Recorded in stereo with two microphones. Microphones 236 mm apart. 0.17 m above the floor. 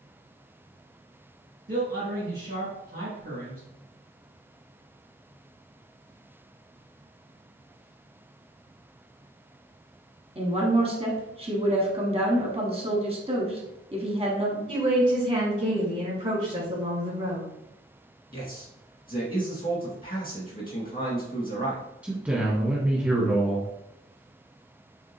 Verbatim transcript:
still uttering his sharp high purring. In one more step, she would have come down upon the soldier's toes, if he had not... He waved his hand gaily and approached us along the road. Yes, there is a sort of passage which inclines through the right. Sit down and let me hear it all.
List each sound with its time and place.
1.7 s a man speaking: 40° right (ahead or behind), 1.7 m
10.3 s a woman speaking: 25° right (ahead or behind), 1.1 m
14.7 s a woman speaking: 30° right (ahead or behind), 1.7 m
18.3 s a man speaking: 40° left (ahead or behind), 1.7 m
22.0 s a man speaking: 5° right (ahead or behind), 1.0 m